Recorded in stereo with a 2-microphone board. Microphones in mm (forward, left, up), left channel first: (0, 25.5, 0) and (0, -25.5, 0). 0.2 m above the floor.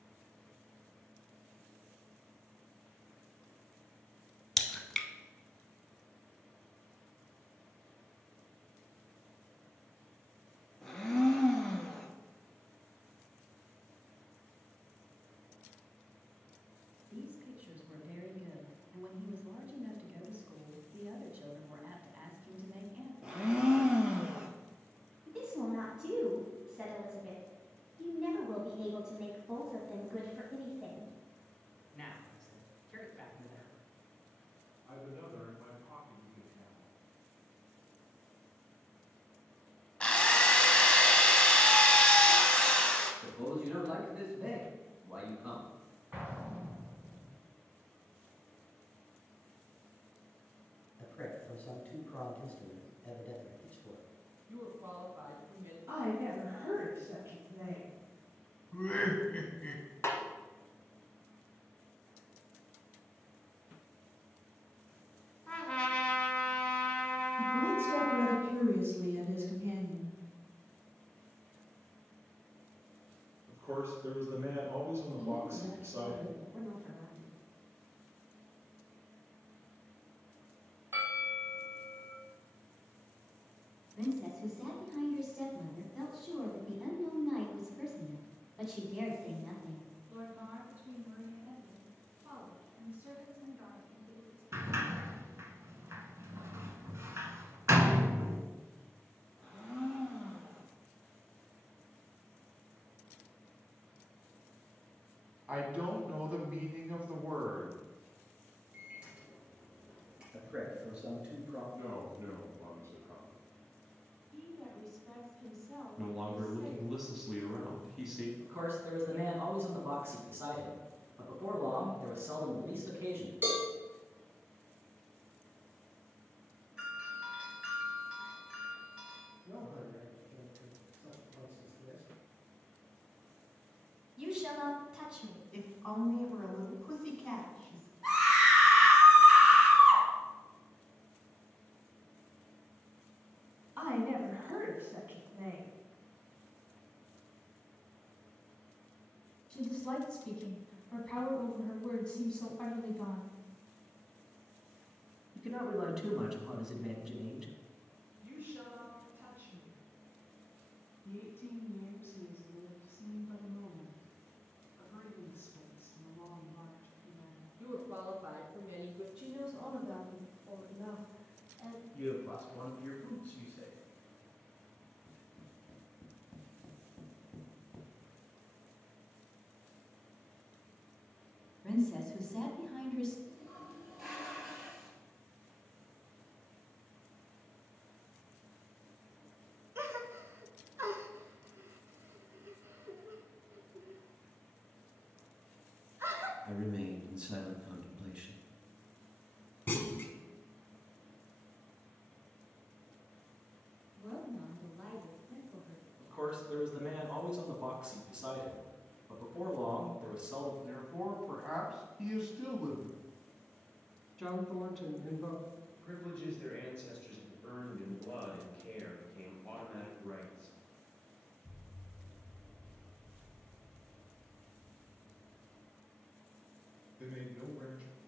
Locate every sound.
4.6 s a crack: 10° left (ahead or behind), 0.5 m
10.8 s a blender: 10° left (ahead or behind), 0.8 m
17.1 s a woman speaking: 30° right (ahead or behind), 1.1 m
23.2 s a blender: 20° right (ahead or behind), 0.9 m
25.3 s a woman speaking: 15° right (ahead or behind), 1.3 m
31.9 s a man speaking: 5° left (ahead or behind), 1.3 m
34.9 s a man speaking: 30° right (ahead or behind), 1.7 m
40.0 s a drill: 20° left (ahead or behind), 0.6 m
43.2 s a man speaking: 20° right (ahead or behind), 1.5 m
46.1 s an explosion: 40° right (ahead or behind), 2 m
51.0 s a man speaking: 30° left (ahead or behind), 1.3 m
54.5 s a woman speaking: 45° right (ahead or behind), 1.7 m
55.9 s a woman speaking: 65° right (ahead or behind), 2 m
58.7 s laughter: 25° left (ahead or behind), 1.4 m
60.0 s a snare drum: 55° left (ahead or behind), 0.9 m
65.5 s a trumpet: 20° left (ahead or behind), 0.9 m
67.4 s a woman speaking: 50° right (ahead or behind), 1.7 m
73.5 s a man speaking: 60° right (ahead or behind), 2.5 m
75.2 s a woman speaking: 25° right (ahead or behind), 1.6 m
80.9 s a bell: 55° right (ahead or behind), 3 m
84.0 s a woman speaking: 5° right (ahead or behind), 1.3 m
90.1 s a woman speaking: 35° right (ahead or behind), 2.5 m
94.5 s a sliding door: 65° right (ahead or behind), 0.6 m
99.4 s a blender: 10° left (ahead or behind), 2.5 m
105.5 s a woman speaking: 30° right (ahead or behind), 1.2 m
108.7 s a microwave: 20° right (ahead or behind), 3 m
110.3 s a man speaking: 20° right (ahead or behind), 2.5 m
111.7 s a man speaking: 65° right (ahead or behind), 3 m
114.3 s a woman speaking: 5° left (ahead or behind), 1.6 m
116.0 s a man speaking: 5° right (ahead or behind), 1.0 m
118.4 s a man speaking: 45° right (ahead or behind), 2 m
123.4 s a cowbell: 40° right (ahead or behind), 2.0 m
126.8 s a doorbell: 15° right (ahead or behind), 1.4 m
129.4 s a man speaking: 35° right (ahead or behind), 1.9 m
134.2 s a woman speaking: 15° right (ahead or behind), 1.1 m
135.5 s a woman speaking: 15° left (ahead or behind), 1.9 m
138.0 s a scream: 10° right (ahead or behind), 2.5 m
143.8 s a woman speaking: 40° right (ahead or behind), 1.4 m
149.5 s a woman speaking: 20° left (ahead or behind), 1.6 m
155.3 s a man speaking: 10° right (ahead or behind), 1.1 m
158.2 s a woman speaking: 35° right (ahead or behind), 2.5 m
161.1 s a woman speaking: 35° left (ahead or behind), 1.5 m
167.6 s a woman speaking: 50° right (ahead or behind), 1.6 m
169.2 s a woman speaking: 20° right (ahead or behind), 1.3 m
171.9 s a man speaking: 25° left (ahead or behind), 2.5 m
174.8 s tapping: centre (ahead or behind), 0.9 m
181.6 s a woman speaking: 15° left (ahead or behind), 1.0 m
183.3 s a toilet flushing: 5° right (ahead or behind), 2 m
189.8 s a gasp: 55° right (ahead or behind), 0.6 m
196.4 s a man speaking: 20° right (ahead or behind), 1.0 m
199.7 s a clunk: 40° left (ahead or behind), 0.7 m
203.9 s a woman speaking: 5° right (ahead or behind), 2 m
206.0 s a man speaking: 20° right (ahead or behind), 1.5 m
210.6 s a man speaking: 15° right (ahead or behind), 1.0 m
214.2 s a woman speaking: centre (ahead or behind), 1.3 m
215.7 s a man speaking: 15° left (ahead or behind), 3 m
221.4 s an explosion: 40° left (ahead or behind), 1.0 m
227.0 s a man speaking: 25° right (ahead or behind), 1.3 m